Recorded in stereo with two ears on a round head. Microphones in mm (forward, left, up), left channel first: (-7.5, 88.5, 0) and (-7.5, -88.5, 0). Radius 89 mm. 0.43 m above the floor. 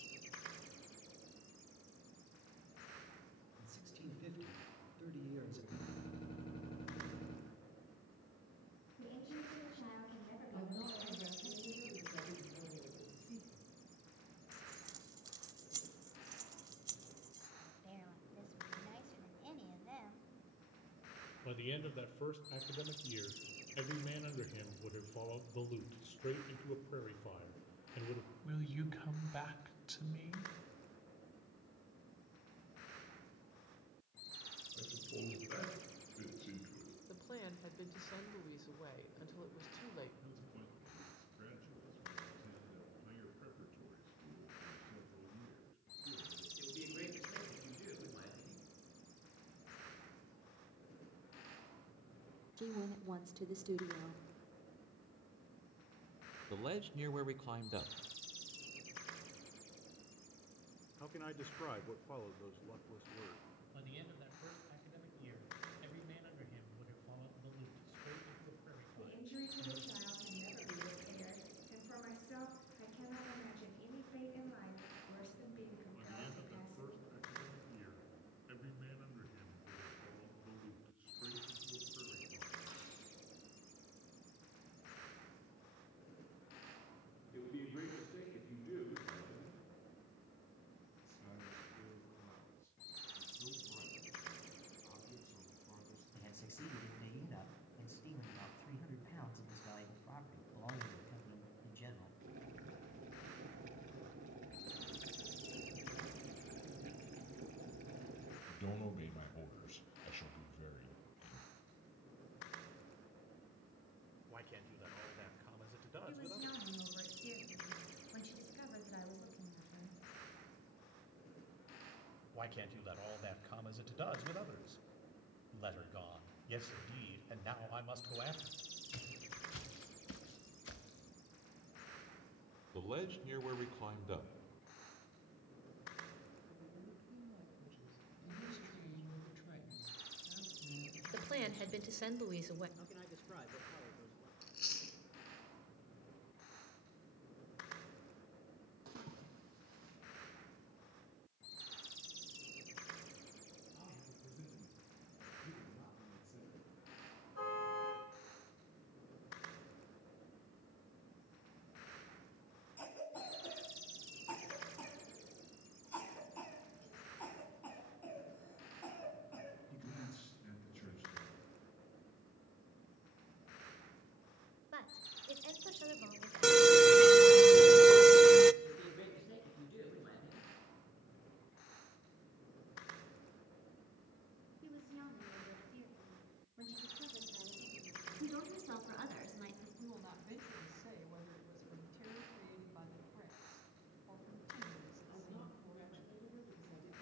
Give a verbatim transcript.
In sixteen fifty, thirty years ago. The injuries of a child can never be I'm not congratulating her because I didn't know that it was a secret. A fair like this would be nicer than any of them. By the end of that first academic year, every man under him would have followed the lute straight into a prairie fire and would have... Will you come back to me? I suppose that fits into it. The plan had been to send Louise away until it was too late. Consequently, his graduates would attend a higher preparatory school for several years before they... It would be a great mistake if you do, in my opinion. She went at once to the studio. The ledge near where we climbed up. How can I describe what followed those luckless words? By the end of that first academic year, every man under him would have followed the lute straight into a prairie fire. The injuries of a child can never be repaired, and for myself, I cannot imagine any fate in life worse than being compelled to pass a... By the end of that first academic year, every man under him would have followed the lute straight into a prairie fire. It would be a great mistake if you do, in my opinion. The sky was clear of clouds, and so bright that objects on the farthest... They had succeeded in digging it up and stealing about three hundred pounds of this valuable property belonging to the company in general. If you don't obey my orders, I shall be very angry. Why can't you let all that come as it does? He was yawning over it fearfully when she discovered that I was looking at her. Why can't you let all that come as it does with others? Let her gone. Yes, indeed, and now I must go after her. The ledge near where we climbed up. In the European languages, English training of the Tritons asked men to have... The plan had been to send Louise away. How can I describe what followed those... I have a presentiment that you will not be accepted. He glanced at the church tower. But if Anne Fauchelevent was... It would be a great mistake if you do, in my opinion. He was yawning over it fearfully when she discovered that I was looking at her. Who don't herself or others might... We will not venture to say whether it was from terror created by the threats or from tenderness at seeing... I'm not congratulating her because I didn't...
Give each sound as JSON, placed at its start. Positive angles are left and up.
{"t": 3.6, "sound": "a man speaking", "side_deg": -40, "distance_m": 6.0}
{"t": 5.7, "sound": "a gunshot", "side_deg": 25, "distance_m": 6.5}
{"t": 9.0, "sound": "a woman speaking", "side_deg": 60, "distance_m": 4.0}
{"t": 10.5, "sound": "a woman speaking", "side_deg": 45, "distance_m": 7.5}
{"t": 14.5, "sound": "keys jangling", "side_deg": -20, "distance_m": 1.3}
{"t": 17.6, "sound": "a woman speaking", "side_deg": -5, "distance_m": 2.5}
{"t": 21.4, "sound": "a man speaking", "side_deg": 40, "distance_m": 1.6}
{"t": 28.4, "sound": "a woman speaking", "side_deg": 0, "distance_m": 2.5}
{"t": 34.7, "sound": "a man speaking", "side_deg": 65, "distance_m": 7.5}
{"t": 37.1, "sound": "a woman speaking", "side_deg": 20, "distance_m": 1.4}
{"t": 40.2, "sound": "a man speaking", "side_deg": -50, "distance_m": 4.0}
{"t": 46.6, "sound": "a man speaking", "side_deg": 50, "distance_m": 6.5}
{"t": 52.6, "sound": "a woman speaking", "side_deg": -20, "distance_m": 0.8}
{"t": 56.5, "sound": "a man speaking", "side_deg": -30, "distance_m": 0.8}
{"t": 61.0, "sound": "a man speaking", "side_deg": 10, "distance_m": 0.8}
{"t": 63.7, "sound": "a man speaking", "side_deg": -55, "distance_m": 2.5}
{"t": 69.0, "sound": "a woman speaking", "side_deg": 70, "distance_m": 8.0}
{"t": 75.9, "sound": "a man speaking", "side_deg": -10, "distance_m": 5.0}
{"t": 82.7, "sound": "cutlery clinking", "side_deg": 85, "distance_m": 9.0}
{"t": 87.3, "sound": "a man speaking", "side_deg": 20, "distance_m": 5.0}
{"t": 91.0, "sound": "a man speaking", "side_deg": 15, "distance_m": 4.0}
{"t": 96.1, "sound": "a man speaking", "side_deg": 15, "distance_m": 3.5}
{"t": 102.2, "sound": "boiling", "side_deg": -45, "distance_m": 5.0}
{"t": 108.5, "sound": "a man speaking", "side_deg": 40, "distance_m": 1.7}
{"t": 114.3, "sound": "a man speaking", "side_deg": -15, "distance_m": 1.8}
{"t": 116.1, "sound": "a woman speaking", "side_deg": 60, "distance_m": 2.5}
{"t": 122.3, "sound": "a man speaking", "side_deg": -25, "distance_m": 1.9}
{"t": 128.9, "sound": "footsteps", "side_deg": 60, "distance_m": 2.0}
{"t": 132.7, "sound": "a man speaking", "side_deg": -30, "distance_m": 1.4}
{"t": 136.5, "sound": "a woman speaking", "side_deg": -45, "distance_m": 3.5}
{"t": 138.2, "sound": "a woman speaking", "side_deg": 65, "distance_m": 3.0}
{"t": 141.1, "sound": "a woman speaking", "side_deg": -50, "distance_m": 1.4}
{"t": 142.8, "sound": "a man speaking", "side_deg": 5, "distance_m": 1.6}
{"t": 144.4, "sound": "chewing", "side_deg": 55, "distance_m": 2.5}
{"t": 148.8, "sound": "a splash", "side_deg": -50, "distance_m": 4.0}
{"t": 153.7, "sound": "a man speaking", "side_deg": 35, "distance_m": 5.5}
{"t": 157.3, "sound": "a car horn", "side_deg": 75, "distance_m": 9.5}
{"t": 162.8, "sound": "a cough", "side_deg": 10, "distance_m": 5.0}
{"t": 169.7, "sound": "a man speaking", "side_deg": 35, "distance_m": 6.0}
{"t": 174.7, "sound": "a woman speaking", "side_deg": -60, "distance_m": 1.7}
{"t": 176.4, "sound": "an alarm", "side_deg": 0, "distance_m": 0.5}
{"t": 178.6, "sound": "a man speaking", "side_deg": 80, "distance_m": 7.0}
{"t": 184.6, "sound": "a woman speaking", "side_deg": -20, "distance_m": 6.5}
{"t": 188.2, "sound": "a woman speaking", "side_deg": -55, "distance_m": 4.0}
{"t": 189.8, "sound": "a woman speaking", "side_deg": -15, "distance_m": 4.0}
{"t": 195.1, "sound": "a woman speaking", "side_deg": 40, "distance_m": 6.5}